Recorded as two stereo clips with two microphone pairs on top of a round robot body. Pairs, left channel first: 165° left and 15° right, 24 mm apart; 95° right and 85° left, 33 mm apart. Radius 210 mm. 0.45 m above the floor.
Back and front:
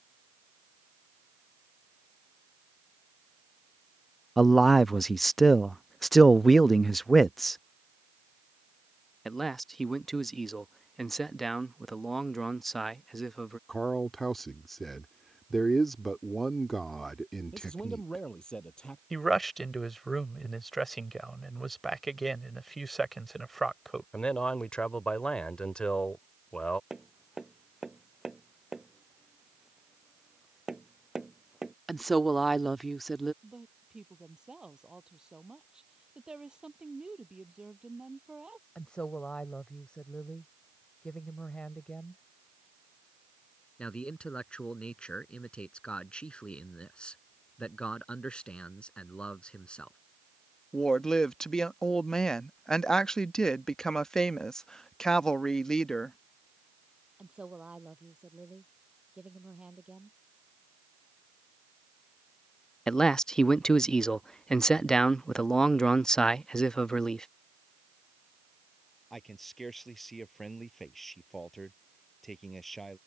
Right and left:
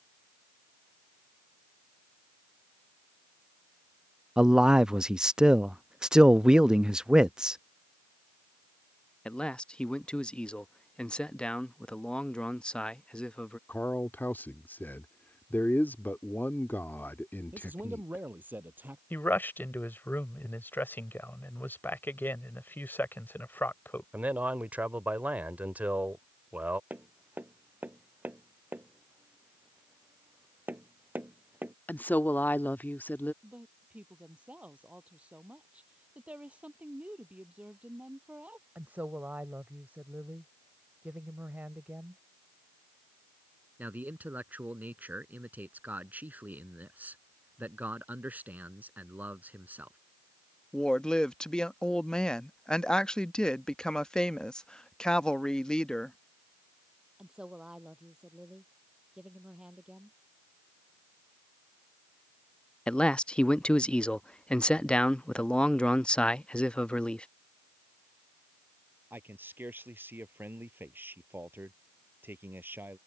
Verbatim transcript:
Alive was he still, still wielding his wits. At last he went to his easel, and sat down with a long-drawn sigh, as if of... Karl Tausig said, "There is but one God in Missus technique." Wyndham rarely said attack. He rushed into his room in his dressing gown and was back again in a few seconds in a frock coat. From then on we traveled by land until, well... "And so will I love you," said Liv. But people themselves alter so much that there is something new to be observed in them forever. "And so will I love you," said Lily, giving him her hand again. Now the intellectual nature imitates God chiefly in this, that God understands and loves himself. Ward lived to be an old man, and actually did become a famous cavalry leader. "And so will I love you," said Lily, giving him her hand again. At last he went to his easel, and sat down with a long-drawn sigh, as if of relief. "I can scarcely see a friendly face," she faltered, taking a shy...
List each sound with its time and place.
4.4 s a man speaking: 90° left
9.2 s a man speaking: 125° right
13.7 s a man speaking: 115° right
17.5 s a man speaking: 115° left
19.1 s a man speaking: 110° right
24.1 s a man speaking: 125° left
26.9 s tapping: 55° left
31.9 s a woman speaking: 110° right
33.4 s a woman speaking: 40° left
38.8 s a woman speaking: 125° left
43.8 s a man speaking: 125° left
50.7 s a woman speaking: 150° right
57.2 s a woman speaking: 25° left
62.9 s a man speaking: 145° right
69.1 s a man speaking: 85° left